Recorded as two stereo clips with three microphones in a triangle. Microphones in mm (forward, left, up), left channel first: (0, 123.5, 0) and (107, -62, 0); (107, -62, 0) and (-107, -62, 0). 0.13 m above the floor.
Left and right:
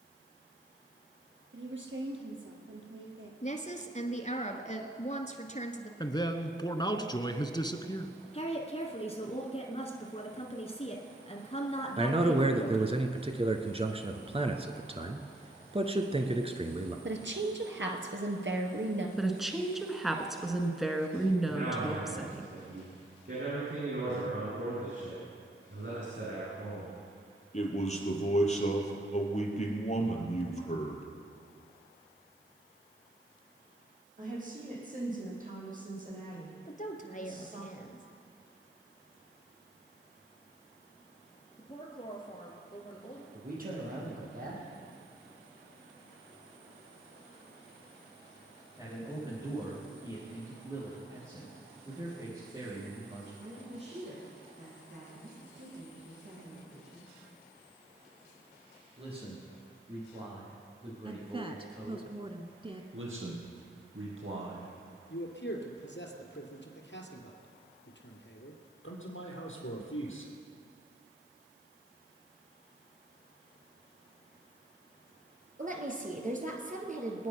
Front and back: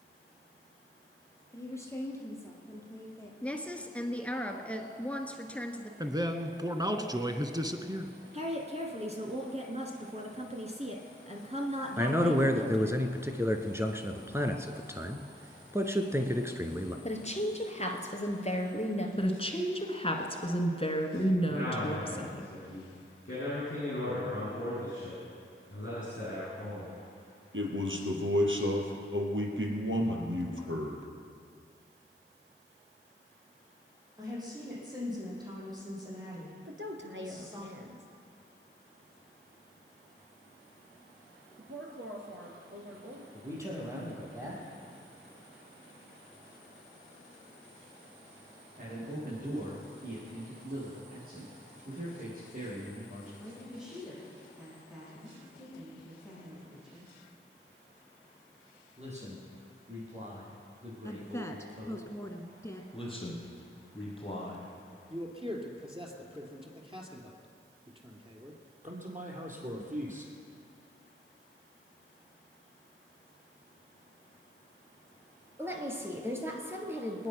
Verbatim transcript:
But he restrained himself from playing there. Nessus and the Arab at once returned to the... And then poor Mountjoy has disappeared. Carry it carefully so it won't get lost before the company see it, and come not... I am not aware that there was any particular conjunction of the planets at the time, but should think it extremely lucky. But a change of habits was invariably known. But a change of habits was invariably known no. to be upsetting. Get everything in order on board the ship, and let us set out home. It was the voice of a weeping woman you've heard. I have seen it since in the town of Cincinnati. But don't tie your hands. Poor chloroform overboard. Did we turn around and go back? At an open door, he had entered Lilith passing, with her face buried in the parchment. We should have that Listen, reply. At that, post-mortem, dead. Listen, reply. You appear to possess the privilege of the casting vote, returned Hayward. Come to my house for a feast. Let me see, there's that seven-headed boy.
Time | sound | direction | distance
1.5 | a woman speaking | 75° right | 3 m
3.4 | a woman speaking | 80° left | 1.5 m
6.0 | a man speaking | 145° left | 1.1 m
8.3 | a woman speaking | 155° left | 1.5 m
12.0 | a man speaking | 105° right | 1.5 m
17.1 | a woman speaking | 55° right | 2.5 m
19.2 | a woman speaking | 30° left | 1.6 m
21.5 | a man speaking | 30° right | 8 m
27.5 | a man speaking | 175° left | 3 m
34.2 | a woman speaking | 110° right | 6 m
36.6 | a woman speaking | 170° left | 2.5 m
41.6 | a woman speaking | 175° right | 3 m
43.3 | a man speaking | 105° right | 5 m
48.8 | a man speaking | 135° right | 6 m
53.4 | a woman speaking | 95° right | 6.5 m
59.0 | a man speaking | 125° right | 6.5 m
61.0 | a woman speaking | 60° right | 1.2 m
62.9 | a man speaking | 65° right | 3.5 m
65.1 | a man speaking | 115° left | 2.5 m
68.8 | a man speaking | 130° left | 4 m
75.6 | a woman speaking | 105° right | 3 m